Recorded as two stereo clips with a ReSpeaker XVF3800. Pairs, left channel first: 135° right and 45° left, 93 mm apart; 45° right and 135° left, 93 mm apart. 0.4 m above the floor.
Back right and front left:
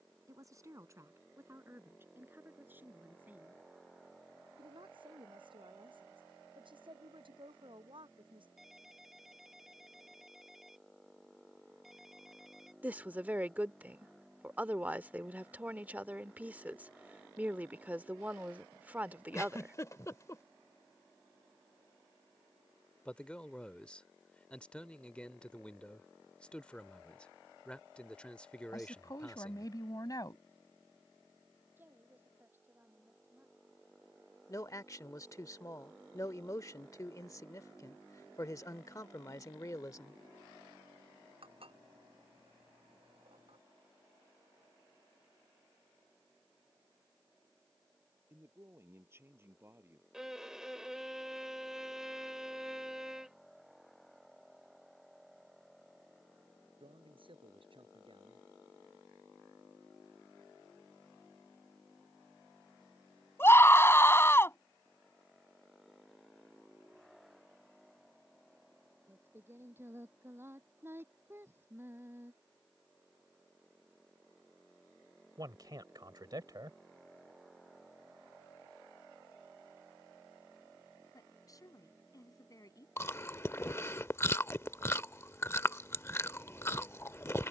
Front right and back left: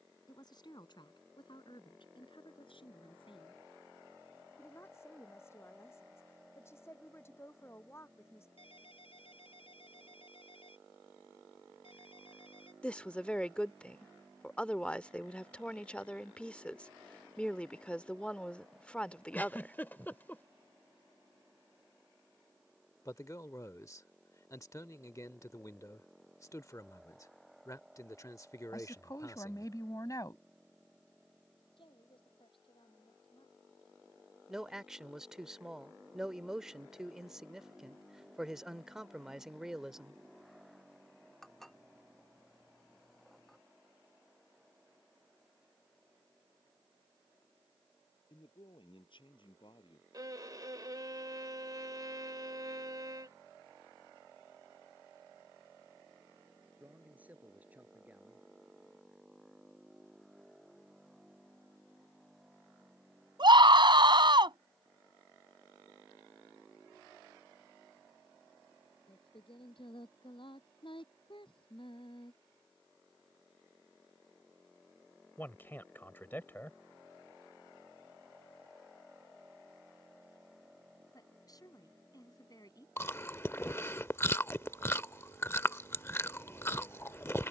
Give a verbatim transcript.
It was a sterile track, without herbage, and covered with shingle and sand. He did not say we must do our lessons, but just said we were to go for a walk with Miss... This was a very good thing, for otherwise they would have torn each other in pieces, merely because the one was in front of the other. But the girl rose, and turning again to the window, stood for a moment, wrapped in the transfiguration. I suppose you are maybe worn out. No action was too small, no emotion too insignificant for his uncompromising realism. In the growing and changing body strong and simple was Chelsea Gowan. It's beginning to look a lot like Christmas. One can't contradict her. But surely it is a very easy.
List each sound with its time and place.
0.3 s a woman speaking: 5° right; by 3.6 s 30° right
4.6 s a woman speaking: 15° left
8.6 s a ringtone: 40° right
12.8 s a woman speaking: 10° left
19.3 s a giggle: 105° right
23.1 s a man speaking: 65° right
28.7 s a woman speaking: 90° right
31.8 s a woman speaking: 25° right
34.5 s a man speaking: 145° right
41.4 s dishes clattering: 45° left
48.3 s a man speaking: 20° right
50.1 s a violin: 125° left
56.8 s a man speaking: 60° left
63.4 s a scream: 160° left
69.1 s singing: 20° right
75.4 s a man speaking: 15° left
81.1 s a woman speaking: 90° right
83.0 s chewing: 90° right